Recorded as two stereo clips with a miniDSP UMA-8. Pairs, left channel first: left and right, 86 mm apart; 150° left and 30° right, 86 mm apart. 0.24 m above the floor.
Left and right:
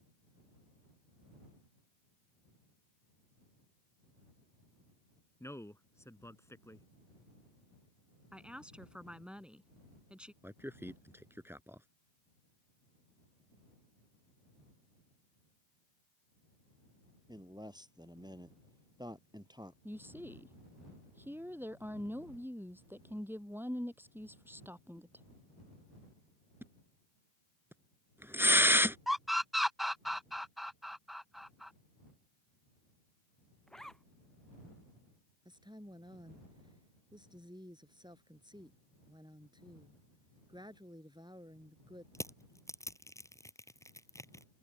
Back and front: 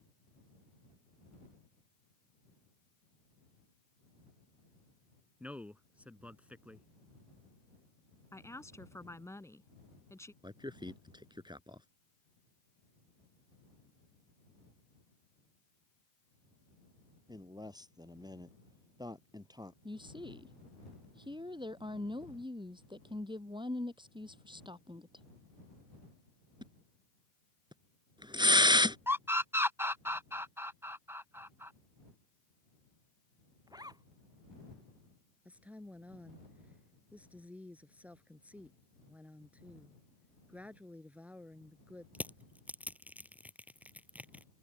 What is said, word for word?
No, said Blood thickly. I asked her for my money, and she... Wipe your feet and take your cap off. In less than a minute, Dot and Tom... You see, here there are no views that can give one an excuse for stopping it. As time went on, this disease of self-conceit went on too, gradually devouring the good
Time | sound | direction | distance
5.4 | a man speaking | 40° left | ?
8.3 | a woman speaking | 165° right | ?
10.4 | a man speaking | 30° right | ?
17.3 | a man speaking | 60° right | ?
19.9 | a woman speaking | 25° right | ?
26.6 | a splash | 30° right | ?
29.1 | a scream | straight ahead | ?
33.7 | a zipper | 5° left | ?
35.5 | a woman speaking | 105° right | ?
42.1 | crushing | 40° left | ?